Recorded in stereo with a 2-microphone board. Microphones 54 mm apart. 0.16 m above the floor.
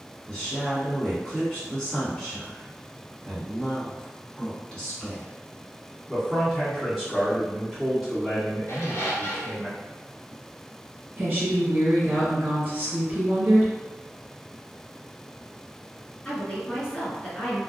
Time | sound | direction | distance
0.3 | a woman speaking | 15° left (ahead or behind) | 1.6 m
6.1 | a man speaking | centre (ahead or behind) | 1.2 m
8.7 | a squeak | 60° left (ahead or behind) | 0.9 m
11.2 | a woman speaking | 30° right (ahead or behind) | 1.4 m
16.2 | a woman speaking | 20° left (ahead or behind) | 1.6 m